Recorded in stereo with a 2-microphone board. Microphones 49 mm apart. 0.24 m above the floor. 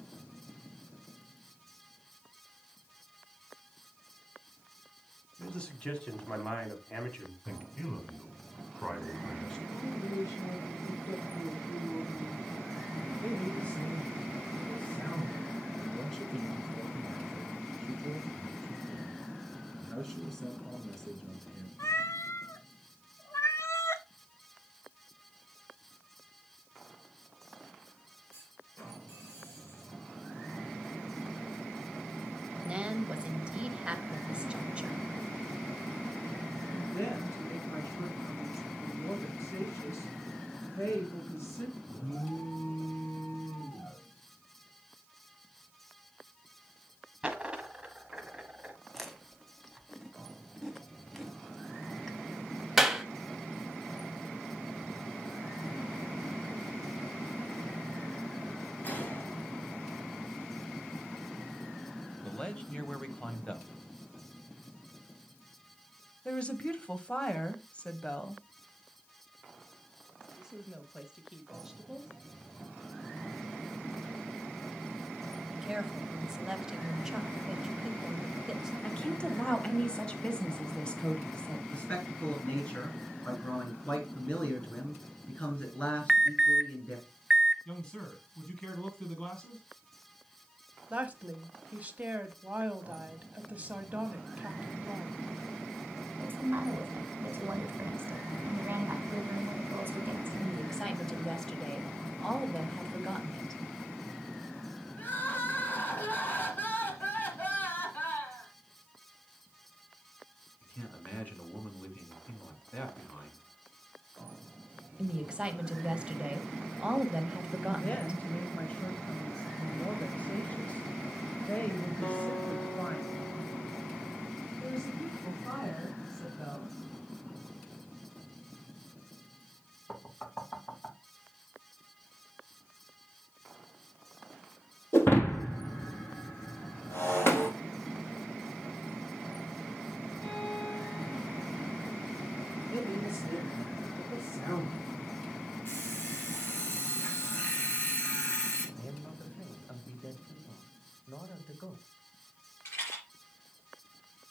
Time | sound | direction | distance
5.4 | a man speaking | 25° left (ahead or behind) | 1.8 m
7.5 | a man speaking | 10° left (ahead or behind) | 2 m
9.7 | a woman speaking | 75° left (ahead or behind) | 6.5 m
13.2 | a man speaking | 25° left (ahead or behind) | 1.7 m
15.8 | a man speaking | 10° left (ahead or behind) | 3 m
21.8 | a cat meowing | 70° left (ahead or behind) | 0.6 m
28.3 | a clunk | 50° left (ahead or behind) | 4.5 m
32.6 | a woman speaking | 20° right (ahead or behind) | 0.9 m
36.7 | a woman speaking | 65° left (ahead or behind) | 3 m
41.9 | an alarm | 65° left (ahead or behind) | 3 m
47.2 | a dropped coin | 20° right (ahead or behind) | 1.3 m
48.9 | chewing | 5° left (ahead or behind) | 1.1 m
52.8 | a clap | 5° right (ahead or behind) | 1.1 m
58.8 | a gunshot | 40° left (ahead or behind) | 1.8 m
62.2 | a man speaking | 20° left (ahead or behind) | 0.9 m
66.2 | a woman speaking | 20° left (ahead or behind) | 1.0 m
70.4 | a woman speaking | 10° right (ahead or behind) | 1.1 m
75.5 | a woman speaking | 10° right (ahead or behind) | 1.0 m
78.8 | a woman speaking | 20° left (ahead or behind) | 1.1 m
81.7 | a man speaking | 30° left (ahead or behind) | 3.5 m
86.1 | an alarm | 10° right (ahead or behind) | 0.7 m
87.7 | a man speaking | 25° left (ahead or behind) | 2.5 m
90.9 | a woman speaking | 30° right (ahead or behind) | 1.2 m
96.2 | a woman speaking | 45° right (ahead or behind) | 1.7 m
100.4 | a woman speaking | 10° left (ahead or behind) | 1.4 m
105.0 | crying | 40° left (ahead or behind) | 1.8 m
110.6 | a man speaking | 30° left (ahead or behind) | 2.5 m
115.0 | a woman speaking | 20° right (ahead or behind) | 1.1 m
117.6 | a woman speaking | 30° left (ahead or behind) | 1.0 m
122.0 | a guitar | 25° left (ahead or behind) | 1.0 m
124.6 | a woman speaking | 20° left (ahead or behind) | 2.0 m
129.9 | knocking | 20° left (ahead or behind) | 1.0 m
134.9 | breaking glass | 50° left (ahead or behind) | 1.9 m
140.2 | a violin | 60° left (ahead or behind) | 3.5 m
142.7 | a man speaking | 60° left (ahead or behind) | 6 m
145.7 | an alarm clock | 45° left (ahead or behind) | 5 m
148.8 | a man speaking | 20° left (ahead or behind) | 1.2 m
152.7 | a rattle | 55° left (ahead or behind) | 4 m